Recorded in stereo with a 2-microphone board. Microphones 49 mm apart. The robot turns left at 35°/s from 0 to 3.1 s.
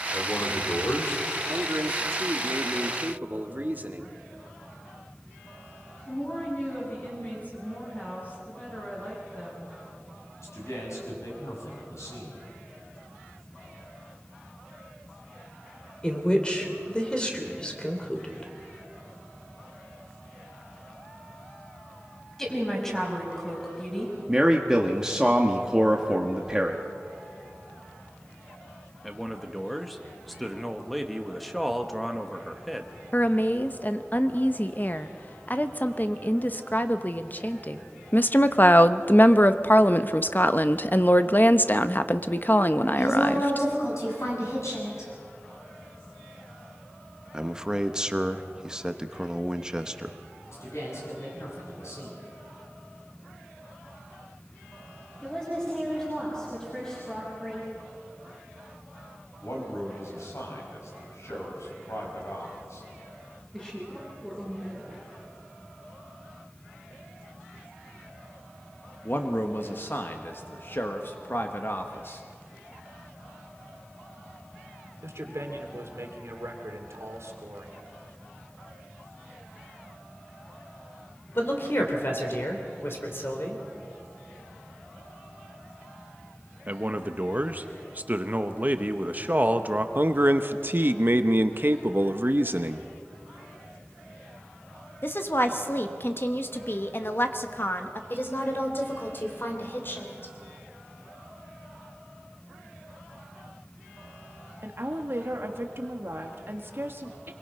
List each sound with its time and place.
0.1 s a man speaking: 95° left, 2.5 m; by 1.2 s 60° left, 2.5 m
1.5 s a man speaking: 85° right, 1.6 m; by 4.2 s 140° right, 1.6 m
6.1 s a woman speaking: 40° left (ahead or behind), 7.5 m
10.4 s a man speaking: 80° left, 6.5 m
16.0 s a woman speaking: 20° left (ahead or behind), 3 m
22.4 s a woman speaking: 10° left (ahead or behind), 5 m
24.3 s a man speaking: 15° right (ahead or behind), 1.2 m
29.0 s a man speaking: centre (ahead or behind), 1.3 m
33.1 s a woman speaking: 35° left (ahead or behind), 0.9 m
38.1 s a woman speaking: 40° left (ahead or behind), 0.7 m
43.0 s a woman speaking: 80° left, 7.5 m
47.3 s a man speaking: 15° right (ahead or behind), 0.9 m
50.5 s a man speaking: 70° left (ahead or behind), 8.5 m
55.2 s a woman speaking: 15° left (ahead or behind), 5.5 m
59.4 s a man speaking: 75° left (ahead or behind), 5.5 m
63.5 s a woman speaking: 25° left (ahead or behind), 9.5 m
69.0 s a man speaking: 50° left (ahead or behind), 1.2 m
75.0 s a man speaking: 70° right (ahead or behind), 3 m
81.3 s a man speaking: 55° left (ahead or behind), 3.5 m
86.7 s a man speaking: 35° right (ahead or behind), 0.9 m
90.0 s a man speaking: 45° right (ahead or behind), 0.9 m
95.0 s a woman speaking: 50° left (ahead or behind), 1.3 m
98.1 s a woman speaking: 50° left (ahead or behind), 3 m
104.6 s a woman speaking: 50° right (ahead or behind), 1.7 m